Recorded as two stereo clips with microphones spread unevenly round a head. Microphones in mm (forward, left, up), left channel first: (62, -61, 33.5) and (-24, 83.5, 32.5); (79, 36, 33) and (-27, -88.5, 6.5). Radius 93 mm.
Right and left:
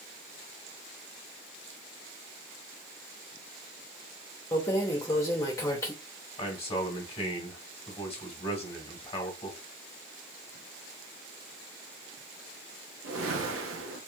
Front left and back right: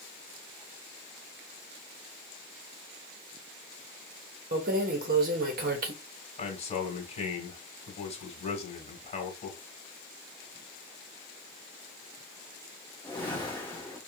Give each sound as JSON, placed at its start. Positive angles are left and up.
{"t": 4.5, "sound": "keys jangling", "azimuth_deg": -125, "distance_m": 0.6}
{"t": 6.4, "sound": "a man speaking", "azimuth_deg": -5, "distance_m": 1.7}
{"t": 13.0, "sound": "a whoosh", "azimuth_deg": 125, "distance_m": 0.9}